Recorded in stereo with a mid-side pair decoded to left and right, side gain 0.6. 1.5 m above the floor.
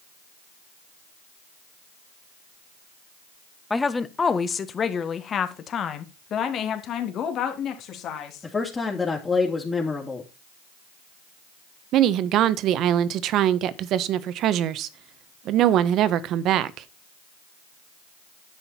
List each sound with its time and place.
3.7 s a woman speaking: 15° left, 1.2 m; by 8.5 s 55° left, 3 m
8.4 s a man speaking: 25° left, 2.5 m
11.9 s a woman speaking: 60° right, 1.1 m